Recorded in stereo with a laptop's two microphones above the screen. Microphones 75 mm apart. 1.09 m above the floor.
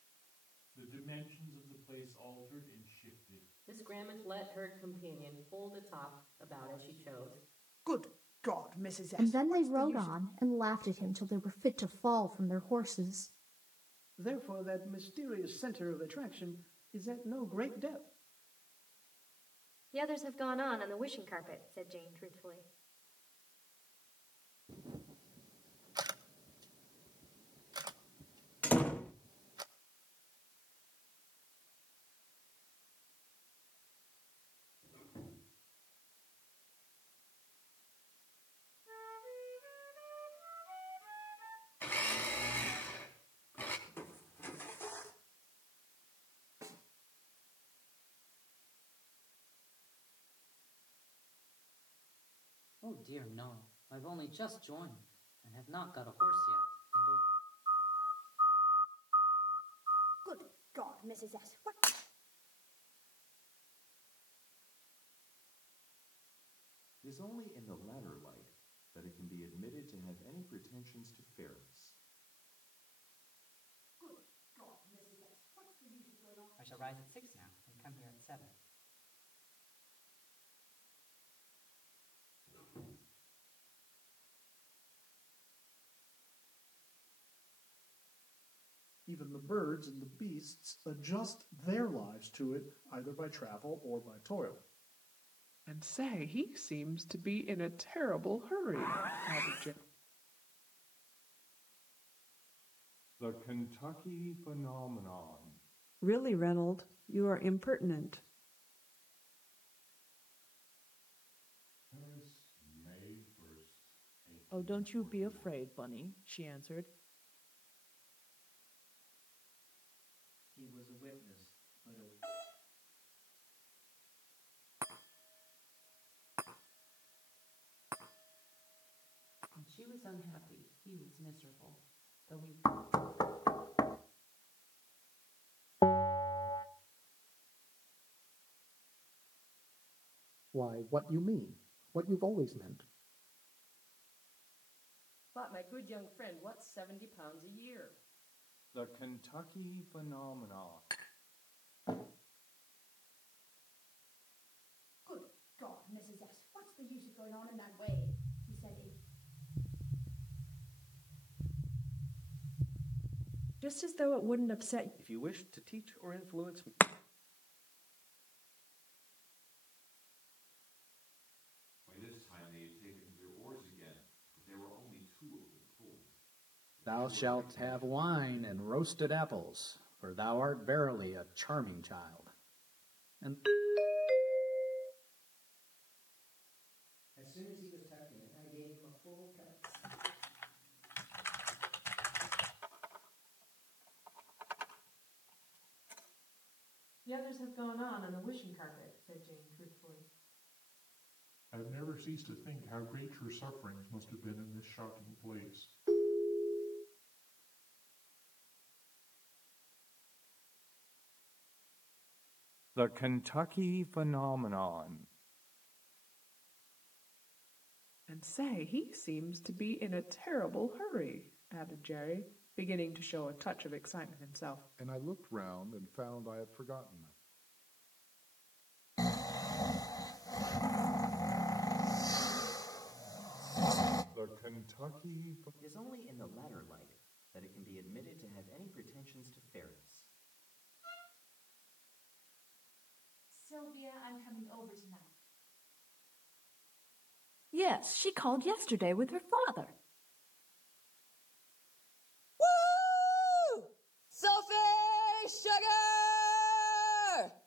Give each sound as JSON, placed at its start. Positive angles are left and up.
{"t": 0.8, "sound": "a man speaking", "side_deg": 45, "distance_m": 7.0}
{"t": 3.7, "sound": "a man speaking", "side_deg": -15, "distance_m": 3.5}
{"t": 7.9, "sound": "a woman speaking", "side_deg": 5, "distance_m": 1.2}
{"t": 9.2, "sound": "a woman speaking", "side_deg": -45, "distance_m": 0.6}
{"t": 14.2, "sound": "a man speaking", "side_deg": -15, "distance_m": 1.9}
{"t": 19.9, "sound": "a woman speaking", "side_deg": -5, "distance_m": 3.0}
{"t": 24.7, "sound": "a camera shutter", "side_deg": -65, "distance_m": 0.5}
{"t": 28.6, "sound": "a door slam", "side_deg": 20, "distance_m": 1.0}
{"t": 34.8, "sound": "a squeak", "side_deg": 80, "distance_m": 9.0}
{"t": 38.9, "sound": "a flute", "side_deg": -30, "distance_m": 3.5}
{"t": 41.8, "sound": "a blender", "side_deg": 25, "distance_m": 4.5}
{"t": 43.9, "sound": "crushing", "side_deg": 30, "distance_m": 1.7}
{"t": 46.6, "sound": "a snare drum", "side_deg": -45, "distance_m": 5.0}
{"t": 52.8, "sound": "a man speaking", "side_deg": 70, "distance_m": 3.0}
{"t": 56.2, "sound": "a siren", "side_deg": -50, "distance_m": 2.5}
{"t": 60.2, "sound": "a woman speaking", "side_deg": -55, "distance_m": 3.0}
{"t": 61.8, "sound": "breaking glass", "side_deg": 30, "distance_m": 1.8}
{"t": 67.0, "sound": "a man speaking", "side_deg": 50, "distance_m": 2.0}
{"t": 74.0, "sound": "a woman speaking", "side_deg": 25, "distance_m": 9.5}
{"t": 76.6, "sound": "a man speaking", "side_deg": 25, "distance_m": 7.0}
{"t": 82.5, "sound": "a squeak", "side_deg": 75, "distance_m": 6.0}
{"t": 89.1, "sound": "a man speaking", "side_deg": 50, "distance_m": 1.8}
{"t": 95.7, "sound": "a woman speaking", "side_deg": -15, "distance_m": 1.7}
{"t": 98.7, "sound": "a zipper", "side_deg": 30, "distance_m": 0.8}
{"t": 103.2, "sound": "a man speaking", "side_deg": 30, "distance_m": 2.5}
{"t": 106.0, "sound": "a woman speaking", "side_deg": 35, "distance_m": 0.8}
{"t": 111.9, "sound": "a man speaking", "side_deg": 70, "distance_m": 8.5}
{"t": 114.5, "sound": "a woman speaking", "side_deg": 20, "distance_m": 1.0}
{"t": 120.6, "sound": "a man speaking", "side_deg": 15, "distance_m": 7.5}
{"t": 122.2, "sound": "a doorbell", "side_deg": 35, "distance_m": 9.5}
{"t": 124.8, "sound": "a chime", "side_deg": -40, "distance_m": 3.0}
{"t": 129.6, "sound": "a woman speaking", "side_deg": 40, "distance_m": 5.5}
{"t": 132.7, "sound": "knocking", "side_deg": 60, "distance_m": 0.9}
{"t": 135.8, "sound": "a bell", "side_deg": 85, "distance_m": 0.8}
{"t": 140.5, "sound": "a man speaking", "side_deg": -55, "distance_m": 0.6}
{"t": 145.3, "sound": "a woman speaking", "side_deg": 35, "distance_m": 2.0}
{"t": 148.7, "sound": "a man speaking", "side_deg": 80, "distance_m": 1.8}
{"t": 150.9, "sound": "tapping", "side_deg": 75, "distance_m": 2.5}
{"t": 155.1, "sound": "a woman speaking", "side_deg": 85, "distance_m": 7.5}
{"t": 157.9, "sound": "an explosion", "side_deg": -30, "distance_m": 0.5}
{"t": 163.6, "sound": "a woman speaking", "side_deg": -5, "distance_m": 1.2}
{"t": 165.0, "sound": "a man speaking", "side_deg": -15, "distance_m": 1.1}
{"t": 166.8, "sound": "chopping", "side_deg": 25, "distance_m": 0.6}
{"t": 171.9, "sound": "a man speaking", "side_deg": 25, "distance_m": 9.0}
{"t": 176.9, "sound": "a man speaking", "side_deg": -65, "distance_m": 1.0}
{"t": 183.4, "sound": "a doorbell", "side_deg": -10, "distance_m": 0.6}
{"t": 187.2, "sound": "a man speaking", "side_deg": 45, "distance_m": 9.0}
{"t": 189.6, "sound": "typing on a keyboard", "side_deg": 30, "distance_m": 0.7}
{"t": 192.6, "sound": "a running tap", "side_deg": -25, "distance_m": 5.0}
{"t": 197.1, "sound": "a woman speaking", "side_deg": 85, "distance_m": 8.5}
{"t": 201.5, "sound": "a man speaking", "side_deg": 50, "distance_m": 8.0}
{"t": 205.9, "sound": "a ringtone", "side_deg": -60, "distance_m": 1.2}
{"t": 212.8, "sound": "a man speaking", "side_deg": -30, "distance_m": 0.9}
{"t": 218.1, "sound": "a woman speaking", "side_deg": 30, "distance_m": 1.9}
{"t": 224.8, "sound": "a man speaking", "side_deg": -20, "distance_m": 0.7}
{"t": 229.0, "sound": "snoring", "side_deg": 55, "distance_m": 0.6}
{"t": 234.1, "sound": "a man speaking", "side_deg": -55, "distance_m": 4.0}
{"t": 235.6, "sound": "a man speaking", "side_deg": 30, "distance_m": 7.5}
{"t": 240.8, "sound": "a violin", "side_deg": 60, "distance_m": 10.0}
{"t": 243.3, "sound": "a woman speaking", "side_deg": 45, "distance_m": 8.0}
{"t": 247.5, "sound": "a woman speaking", "side_deg": -25, "distance_m": 1.2}
{"t": 252.4, "sound": "a shout", "side_deg": 45, "distance_m": 0.9}